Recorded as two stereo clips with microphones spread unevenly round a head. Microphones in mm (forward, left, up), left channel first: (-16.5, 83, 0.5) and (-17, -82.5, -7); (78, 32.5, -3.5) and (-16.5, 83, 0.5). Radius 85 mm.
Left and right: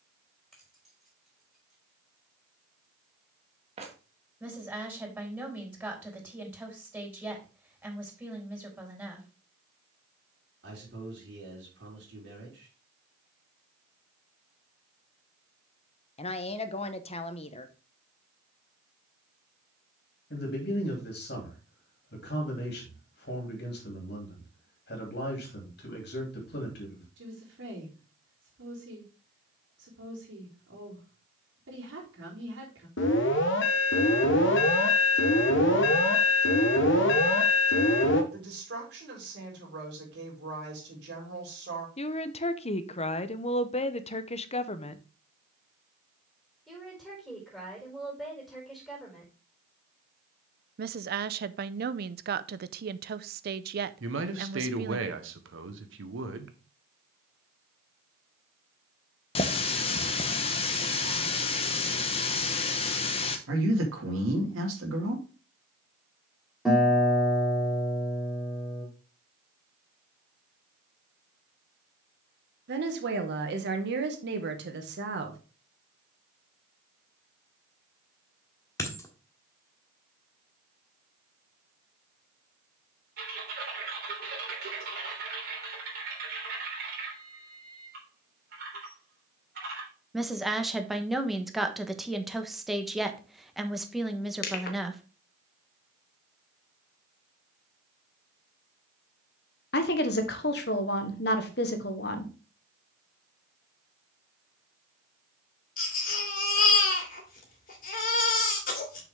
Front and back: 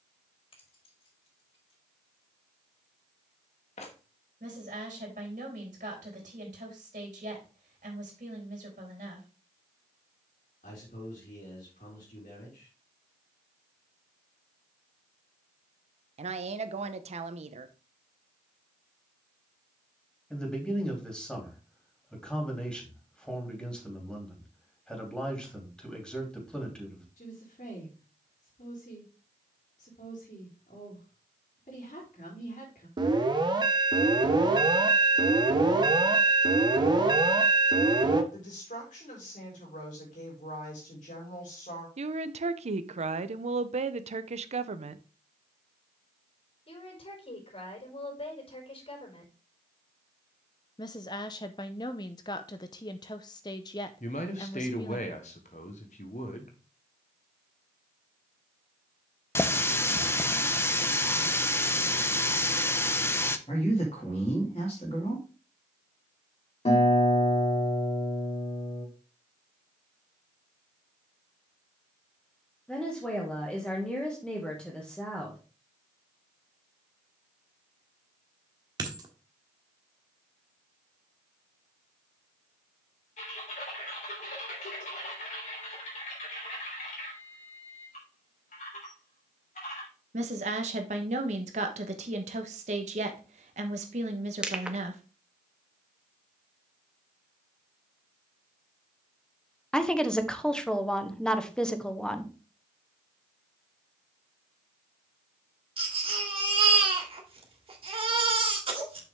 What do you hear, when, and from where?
0.5 s keys jangling: straight ahead, 4.5 m; by 4.0 s 45° right, 1.3 m
4.4 s a woman speaking: 170° right, 3.5 m
10.6 s a man speaking: 60° right, 4 m
16.2 s a woman speaking: 145° left, 0.9 m
20.3 s a man speaking: 55° left, 3 m
27.2 s a woman speaking: 65° right, 4 m
33.0 s an alarm: 105° left, 1.3 m
38.3 s a woman speaking: 55° right, 4 m
42.0 s a woman speaking: 140° left, 0.7 m
46.7 s a woman speaking: straight ahead, 4.5 m
50.8 s a woman speaking: 80° right, 0.5 m
54.0 s a man speaking: 70° right, 1.2 m
59.4 s a running tap: 40° left, 0.8 m
63.5 s a man speaking: 85° right, 2 m
66.7 s a guitar: straight ahead, 3.5 m
72.7 s a woman speaking: 110° right, 1.8 m
78.8 s a dropped coin: 150° left, 1.3 m
83.2 s typing on a keyboard: 55° right, 3.5 m
90.1 s a woman speaking: straight behind, 1.2 m
94.4 s crushing: 75° left, 1.3 m
99.7 s a woman speaking: 55° left, 1.2 m
105.8 s a baby crying: 125° left, 2.5 m